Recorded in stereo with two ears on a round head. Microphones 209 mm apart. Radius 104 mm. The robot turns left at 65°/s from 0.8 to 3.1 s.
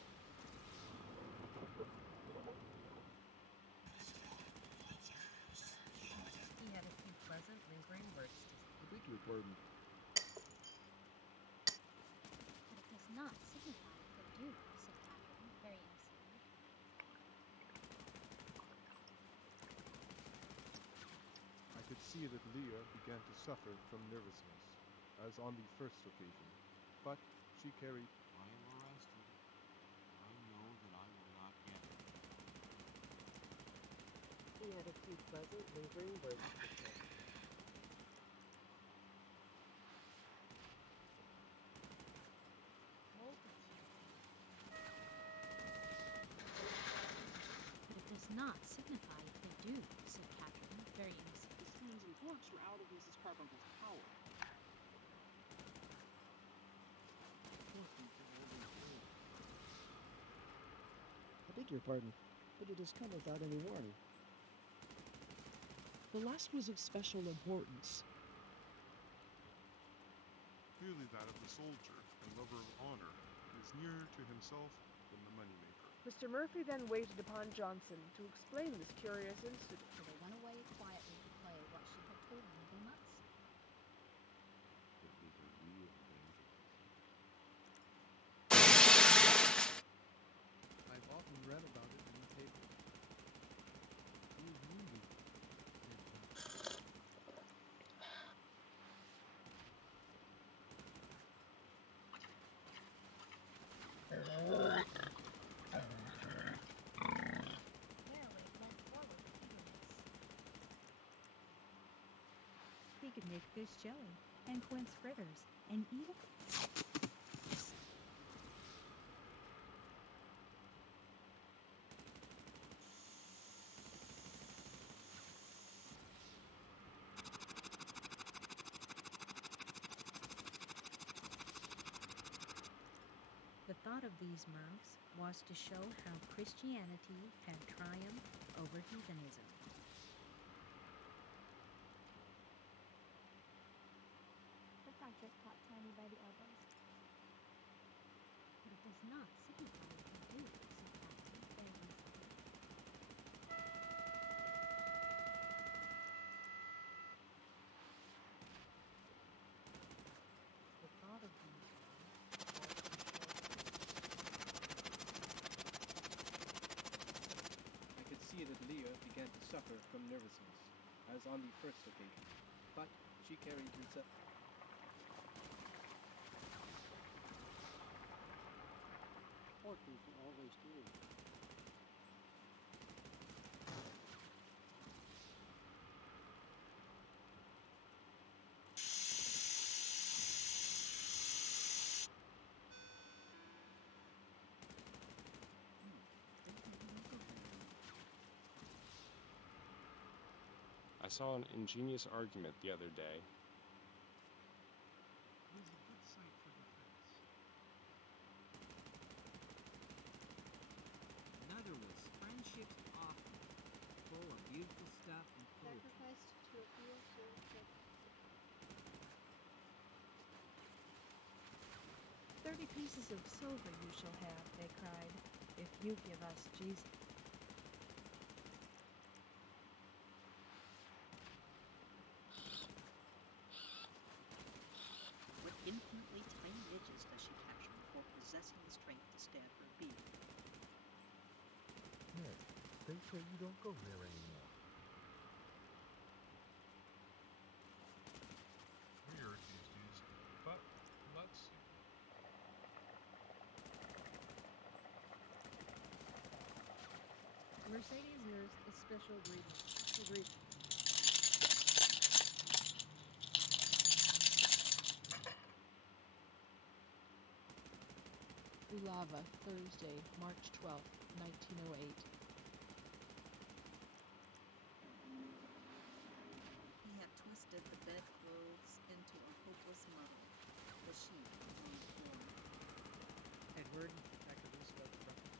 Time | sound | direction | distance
3.9 | whispering | 30° right (ahead or behind) | ?
6.6 | a woman speaking | 50° left (ahead or behind) | ?
8.8 | a man speaking | 45° left (ahead or behind) | ?
10.2 | breaking glass | 15° right (ahead or behind) | ?
12.7 | a woman speaking | 5° right (ahead or behind) | ?
17.0 | a gasp | 15° right (ahead or behind) | ?
21.7 | a man speaking | 15° left (ahead or behind) | ?
28.2 | a man speaking | 30° left (ahead or behind) | ?
34.6 | a woman speaking | 15° left (ahead or behind) | ?
36.3 | a squeak | 65° right (ahead or behind) | ?
43.1 | a woman speaking | 25° left (ahead or behind) | ?
44.7 | a flute | 45° right (ahead or behind) | ?
46.4 | a sliding door | 55° left (ahead or behind) | ?
47.9 | a woman speaking | 55° right (ahead or behind) | ?
51.6 | a woman speaking | 35° right (ahead or behind) | ?
54.4 | a clap | 70° left (ahead or behind) | ?
57.7 | a man speaking | 75° right (ahead or behind) | ?
61.5 | a man speaking | 30° right (ahead or behind) | ?
66.1 | a woman speaking | 35° right (ahead or behind) | ?
70.8 | a man speaking | 70° left (ahead or behind) | ?
76.0 | a woman speaking | 5° left (ahead or behind) | ?
80.0 | a woman speaking | 20° right (ahead or behind) | ?
85.0 | a man speaking | 45° left (ahead or behind) | ?
88.5 | breaking glass | 5° left (ahead or behind) | ?
90.9 | a man speaking | 40° left (ahead or behind) | ?
94.4 | a man speaking | 65° left (ahead or behind) | ?
96.3 | a gasp | 5° left (ahead or behind) | ?
102.1 | chewing | 55° left (ahead or behind) | ?
108.1 | a woman speaking | 70° left (ahead or behind) | ?
113.0 | a woman speaking | centre (ahead or behind) | ?
116.2 | tape being pulled | 80° left | ?
122.8 | a hiss | 30° right (ahead or behind) | ?
127.2 | typing on a keyboard | centre (ahead or behind) | ?
133.7 | a woman speaking | 50° left (ahead or behind) | ?
144.9 | a woman speaking | centre (ahead or behind) | ?
148.6 | a woman speaking | 50° left (ahead or behind) | ?
153.5 | a flute | 45° right (ahead or behind) | ?
160.8 | a woman speaking | 10° right (ahead or behind) | ?
162.3 | typing on a keyboard | 5° right (ahead or behind) | ?
168.0 | a man speaking | 35° left (ahead or behind) | ?
174.1 | chopping | 30° left (ahead or behind) | ?
179.6 | a man speaking | 25° left (ahead or behind) | ?
183.7 | a gunshot | 15° left (ahead or behind) | ?
188.8 | a hiss | 30° left (ahead or behind) | ?
192.7 | a ringtone | 60° right (ahead or behind) | ?
195.8 | a man speaking | 70° right (ahead or behind) | ?
201.0 | a man speaking | 25° left (ahead or behind) | ?
205.5 | a man speaking | 65° left (ahead or behind) | ?
211.4 | a man speaking | 35° left (ahead or behind) | ?
215.6 | a woman speaking | 40° left (ahead or behind) | ?
222.4 | a woman speaking | 5° right (ahead or behind) | ?
232.3 | a camera shutter | 5° left (ahead or behind) | ?
235.4 | a man speaking | 70° right (ahead or behind) | ?
242.1 | a man speaking | 5° right (ahead or behind) | ?
249.0 | a man speaking | 85° left | ?
252.1 | chopping | 30° left (ahead or behind) | ?
257.6 | a woman speaking | 65° left (ahead or behind) | ?
259.2 | keys jangling | 25° left (ahead or behind) | ?
265.1 | dishes clattering | 10° left (ahead or behind) | ?
268.7 | a woman speaking | 20° right (ahead or behind) | ?
274.8 | dishes clattering | 10° right (ahead or behind) | ?
276.8 | a woman speaking | 70° right (ahead or behind) | ?
283.5 | a man speaking | 45° right (ahead or behind) | ?